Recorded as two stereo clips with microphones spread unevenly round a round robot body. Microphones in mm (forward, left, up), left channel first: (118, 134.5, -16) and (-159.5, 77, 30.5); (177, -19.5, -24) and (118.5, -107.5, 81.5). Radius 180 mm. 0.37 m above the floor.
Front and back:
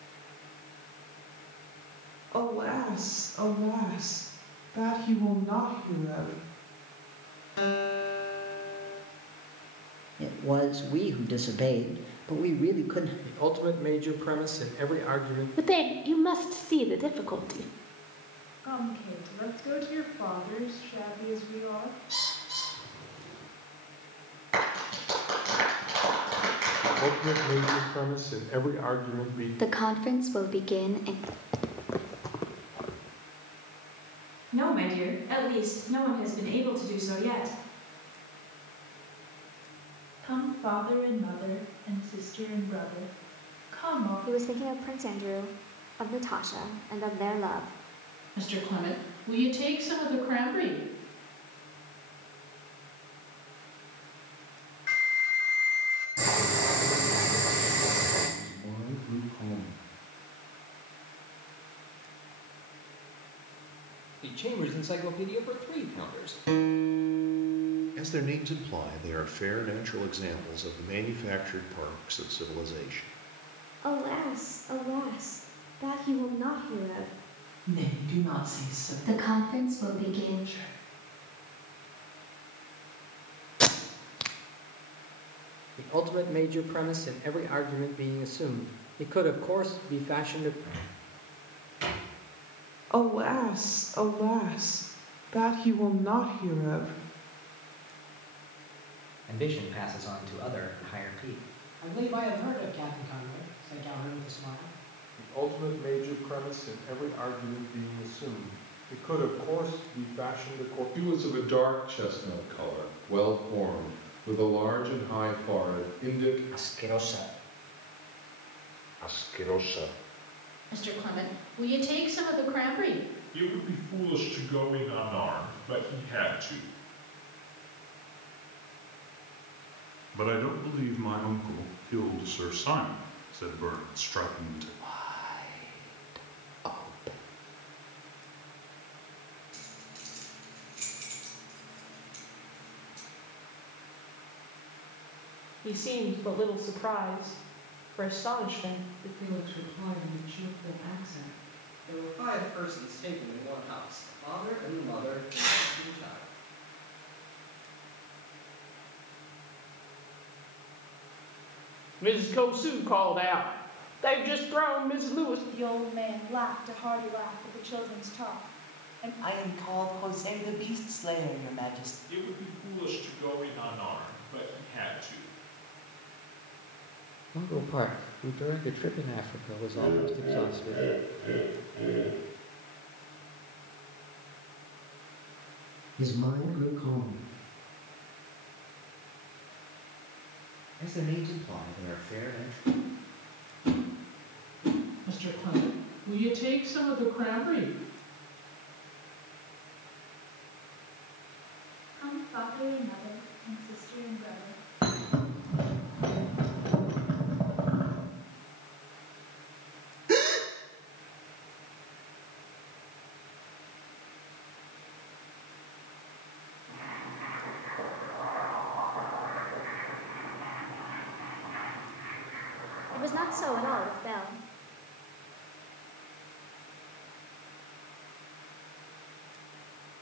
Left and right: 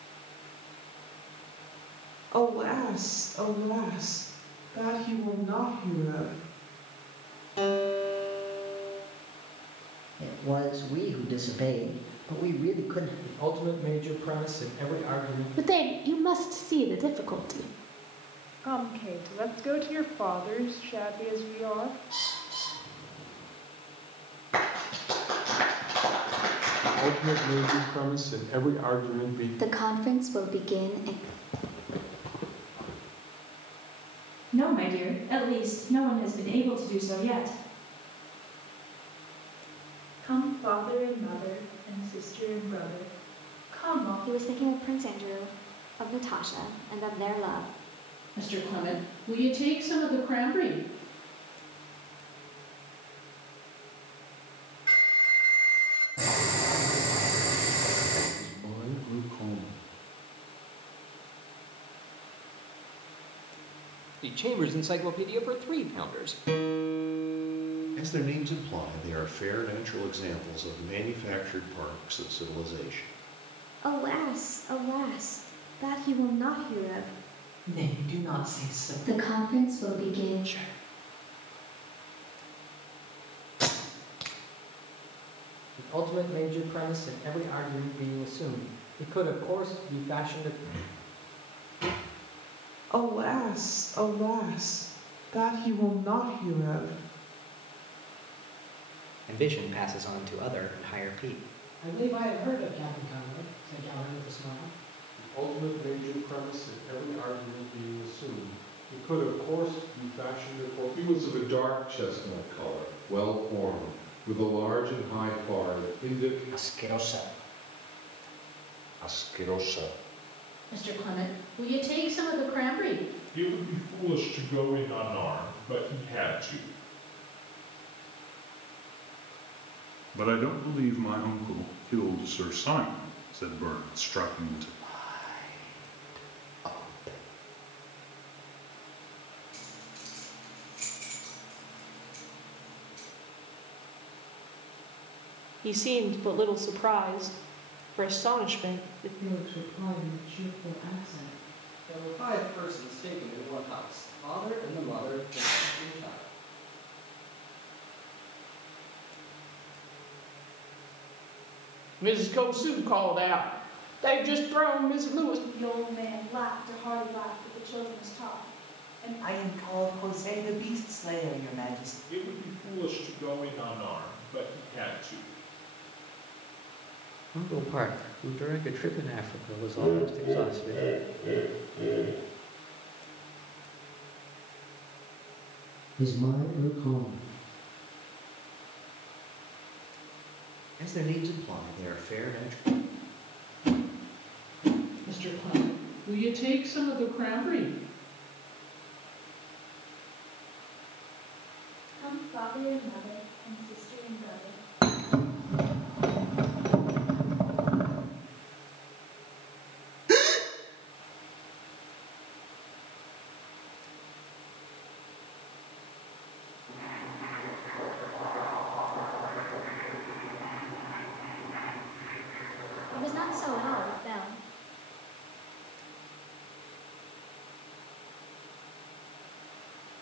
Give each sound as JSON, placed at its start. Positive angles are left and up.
{"t": 2.3, "sound": "a woman speaking", "azimuth_deg": -105, "distance_m": 1.4}
{"t": 7.6, "sound": "a guitar", "azimuth_deg": 30, "distance_m": 1.4}
{"t": 10.2, "sound": "a man speaking", "azimuth_deg": 120, "distance_m": 0.9}
{"t": 13.2, "sound": "a man speaking", "azimuth_deg": 155, "distance_m": 1.2}
{"t": 15.6, "sound": "a woman speaking", "azimuth_deg": 65, "distance_m": 0.8}
{"t": 18.6, "sound": "a woman speaking", "azimuth_deg": -5, "distance_m": 1.3}
{"t": 22.1, "sound": "a bird", "azimuth_deg": 120, "distance_m": 2.5}
{"t": 24.5, "sound": "a clap", "azimuth_deg": -165, "distance_m": 5.0}
{"t": 26.8, "sound": "a man speaking", "azimuth_deg": 40, "distance_m": 1.0}
{"t": 29.6, "sound": "a woman speaking", "azimuth_deg": 75, "distance_m": 0.8}
{"t": 31.2, "sound": "footsteps", "azimuth_deg": 115, "distance_m": 0.6}
{"t": 34.5, "sound": "a woman speaking", "azimuth_deg": 170, "distance_m": 5.0}
{"t": 40.2, "sound": "a woman speaking", "azimuth_deg": -145, "distance_m": 2.5}
{"t": 44.3, "sound": "a woman speaking", "azimuth_deg": 105, "distance_m": 0.8}
{"t": 48.4, "sound": "a woman speaking", "azimuth_deg": 160, "distance_m": 3.5}
{"t": 54.9, "sound": "a flute", "azimuth_deg": 20, "distance_m": 1.3}
{"t": 56.2, "sound": "boiling", "azimuth_deg": 155, "distance_m": 5.0}
{"t": 58.4, "sound": "a man speaking", "azimuth_deg": -100, "distance_m": 1.3}
{"t": 64.2, "sound": "a man speaking", "azimuth_deg": -20, "distance_m": 0.9}
{"t": 66.5, "sound": "a guitar", "azimuth_deg": -140, "distance_m": 1.2}
{"t": 68.0, "sound": "a man speaking", "azimuth_deg": 170, "distance_m": 0.8}
{"t": 73.8, "sound": "a woman speaking", "azimuth_deg": -110, "distance_m": 0.9}
{"t": 77.7, "sound": "a woman speaking", "azimuth_deg": -145, "distance_m": 2.5}
{"t": 79.0, "sound": "a woman speaking", "azimuth_deg": -150, "distance_m": 3.5}
{"t": 80.4, "sound": "whispering", "azimuth_deg": -45, "distance_m": 0.9}
{"t": 83.6, "sound": "tape being pulled", "azimuth_deg": 90, "distance_m": 0.7}
{"t": 85.8, "sound": "a man speaking", "azimuth_deg": 135, "distance_m": 1.0}
{"t": 90.6, "sound": "a cupboard door", "azimuth_deg": 175, "distance_m": 3.5}
{"t": 92.9, "sound": "a woman speaking", "azimuth_deg": 95, "distance_m": 1.3}
{"t": 99.3, "sound": "a man speaking", "azimuth_deg": -65, "distance_m": 1.4}
{"t": 101.8, "sound": "a man speaking", "azimuth_deg": 130, "distance_m": 2.5}
{"t": 105.2, "sound": "a man speaking", "azimuth_deg": 105, "distance_m": 1.9}
{"t": 111.0, "sound": "a man speaking", "azimuth_deg": 140, "distance_m": 2.5}
{"t": 116.5, "sound": "a man speaking", "azimuth_deg": -140, "distance_m": 1.1}
{"t": 119.0, "sound": "a man speaking", "azimuth_deg": 60, "distance_m": 0.9}
{"t": 120.7, "sound": "a woman speaking", "azimuth_deg": -175, "distance_m": 2.5}
{"t": 123.3, "sound": "a man speaking", "azimuth_deg": 160, "distance_m": 5.5}
{"t": 130.1, "sound": "a man speaking", "azimuth_deg": -135, "distance_m": 1.2}
{"t": 134.8, "sound": "whispering", "azimuth_deg": 115, "distance_m": 1.1}
{"t": 139.5, "sound": "keys jangling", "azimuth_deg": -150, "distance_m": 3.0}
{"t": 145.6, "sound": "a woman speaking", "azimuth_deg": -55, "distance_m": 1.0}
{"t": 149.2, "sound": "a woman speaking", "azimuth_deg": -145, "distance_m": 1.8}
{"t": 151.9, "sound": "a man speaking", "azimuth_deg": -170, "distance_m": 4.5}
{"t": 155.3, "sound": "tearing paper", "azimuth_deg": 155, "distance_m": 3.5}
{"t": 162.0, "sound": "a woman speaking", "azimuth_deg": 55, "distance_m": 1.2}
{"t": 165.5, "sound": "a woman speaking", "azimuth_deg": 125, "distance_m": 2.5}
{"t": 169.2, "sound": "a man speaking", "azimuth_deg": 80, "distance_m": 1.8}
{"t": 172.1, "sound": "a man speaking", "azimuth_deg": 160, "distance_m": 3.5}
{"t": 177.3, "sound": "a man speaking", "azimuth_deg": 65, "distance_m": 1.0}
{"t": 179.7, "sound": "laughter", "azimuth_deg": 160, "distance_m": 5.5}
{"t": 186.0, "sound": "a man speaking", "azimuth_deg": 145, "distance_m": 4.0}
{"t": 190.8, "sound": "a man speaking", "azimuth_deg": -95, "distance_m": 1.2}
{"t": 192.7, "sound": "a whoosh", "azimuth_deg": -110, "distance_m": 1.9}
{"t": 195.1, "sound": "a woman speaking", "azimuth_deg": -155, "distance_m": 4.0}
{"t": 202.0, "sound": "a woman speaking", "azimuth_deg": 155, "distance_m": 4.5}
{"t": 204.8, "sound": "a thud", "azimuth_deg": -90, "distance_m": 2.0}
{"t": 210.1, "sound": "a gasp", "azimuth_deg": -120, "distance_m": 0.6}
{"t": 216.7, "sound": "boiling", "azimuth_deg": 170, "distance_m": 5.0}
{"t": 222.9, "sound": "a woman speaking", "azimuth_deg": 105, "distance_m": 1.3}